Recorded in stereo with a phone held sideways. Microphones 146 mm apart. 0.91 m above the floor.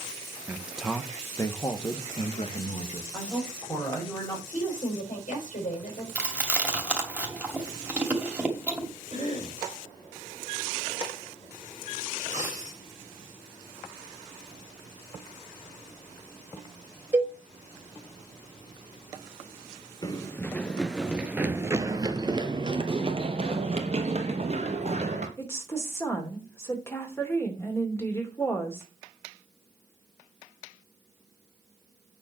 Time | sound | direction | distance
0.5 | a man speaking | 10° right (ahead or behind) | 1.0 m
3.1 | a woman speaking | 25° left (ahead or behind) | 5 m
4.5 | a woman speaking | 60° left (ahead or behind) | 5 m
6.2 | chewing | 10° right (ahead or behind) | 2.5 m
9.1 | a cough | 55° left (ahead or behind) | 4.5 m
12.2 | a dropped coin | 60° left (ahead or behind) | 5 m
17.1 | a cowbell | 20° right (ahead or behind) | 1.7 m
20.0 | running footsteps | 25° left (ahead or behind) | 1.0 m
25.4 | a woman speaking | 15° left (ahead or behind) | 3 m